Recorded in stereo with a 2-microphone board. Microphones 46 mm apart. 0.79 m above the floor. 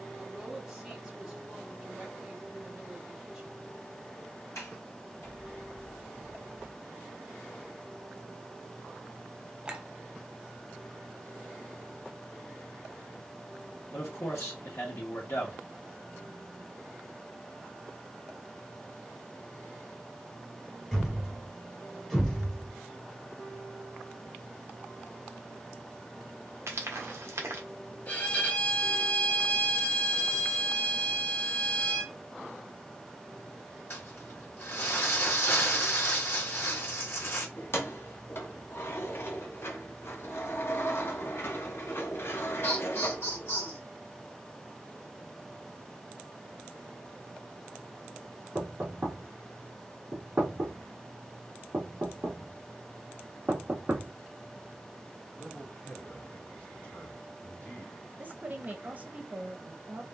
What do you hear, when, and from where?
0.2 s a woman speaking: 10° right (ahead or behind), 1.7 m
4.5 s a sliding door: 70° left (ahead or behind), 1.5 m
9.7 s a clink: 20° right (ahead or behind), 0.6 m
13.9 s a man speaking: 65° left (ahead or behind), 1.2 m
20.9 s a thud: 5° left (ahead or behind), 1.3 m
26.7 s frying: 70° right (ahead or behind), 0.8 m
28.1 s a violin: 35° left (ahead or behind), 0.7 m
33.9 s crumpling: 55° left (ahead or behind), 1.4 m
37.6 s keys jangling: 55° left (ahead or behind), 0.6 m
42.6 s laughter: 50° left (ahead or behind), 1.5 m
48.5 s knocking: 45° right (ahead or behind), 1.2 m
55.4 s a man speaking: 50° left (ahead or behind), 1.6 m
58.2 s a woman speaking: 35° right (ahead or behind), 0.7 m